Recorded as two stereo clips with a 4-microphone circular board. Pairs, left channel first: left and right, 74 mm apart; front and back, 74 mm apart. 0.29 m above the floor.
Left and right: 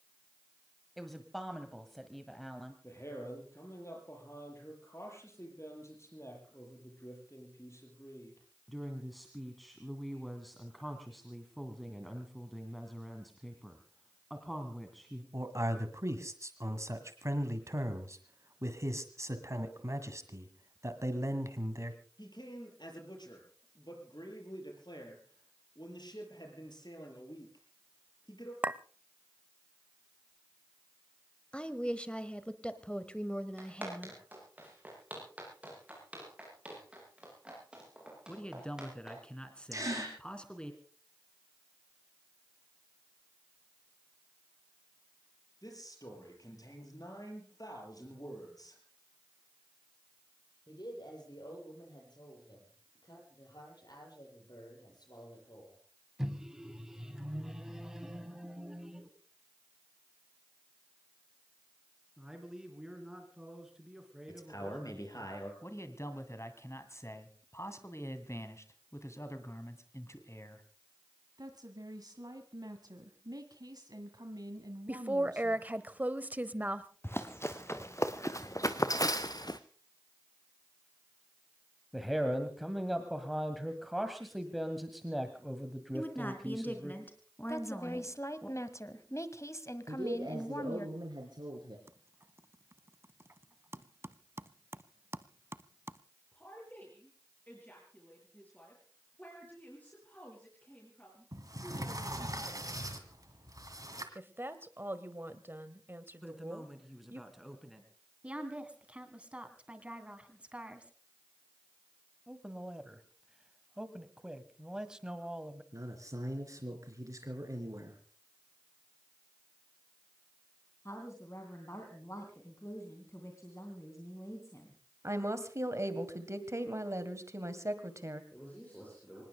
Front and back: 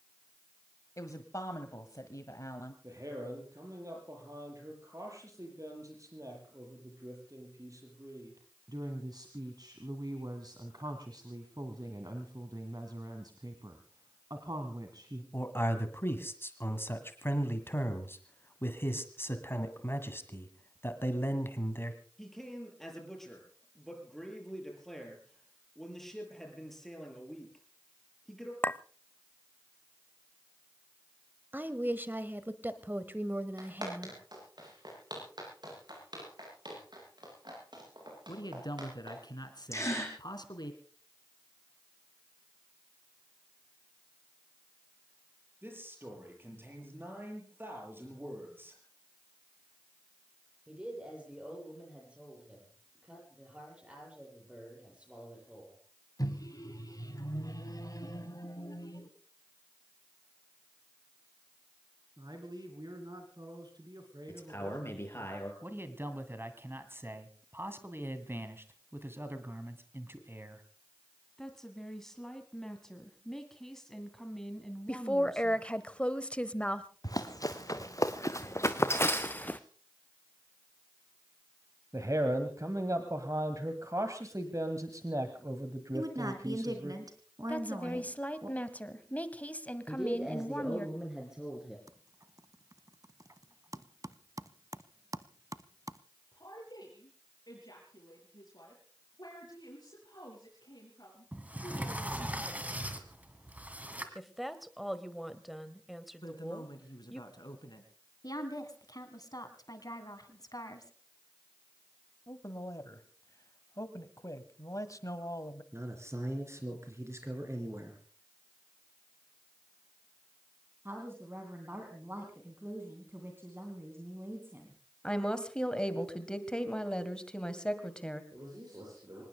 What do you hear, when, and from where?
1.0 s a woman speaking: 5° left, 1.4 m
2.8 s a man speaking: 140° left, 7 m
8.7 s a woman speaking: straight behind, 2 m
15.3 s a man speaking: 55° right, 1.8 m
22.2 s a man speaking: 85° left, 6.5 m
28.6 s a clink: 40° right, 0.6 m
31.5 s a woman speaking: 150° left, 1.1 m
33.6 s footsteps: 155° right, 9 m; by 39.2 s 170° right, 10 m
38.3 s a man speaking: 15° left, 3 m
39.7 s a gasp: 50° right, 6.5 m
45.6 s a man speaking: 120° left, 6.5 m
50.7 s a man speaking: 105° left, 9.5 m
56.2 s a microwave: 10° right, 1.8 m
62.2 s a man speaking: 175° right, 3.5 m
64.3 s a man speaking: 55° left, 5 m
65.6 s a man speaking: 130° left, 2 m
71.4 s a woman speaking: 85° right, 1.7 m
74.9 s a woman speaking: 55° right, 0.9 m
77.0 s running footsteps: 35° left, 2 m; by 79.6 s 70° left, 1.1 m
81.9 s a man speaking: straight behind, 1.5 m
85.9 s a woman speaking: 150° left, 3 m
87.5 s a woman speaking: 65° left, 1.4 m
89.9 s a man speaking: 100° right, 3.5 m
91.9 s typing on a keyboard: 145° right, 0.6 m
96.3 s a woman speaking: 25° left, 6 m
101.3 s a sliding door: 115° right, 2.5 m
104.2 s a woman speaking: 95° right, 1.3 m
106.2 s a woman speaking: 5° right, 3.5 m
108.2 s a woman speaking: 20° right, 2.5 m
112.3 s a man speaking: 15° right, 1.6 m
115.7 s a man speaking: 130° right, 3.5 m
120.8 s a woman speaking: 125° left, 3 m
125.0 s a woman speaking: 75° right, 2.0 m
128.3 s a man speaking: 160° left, 8.5 m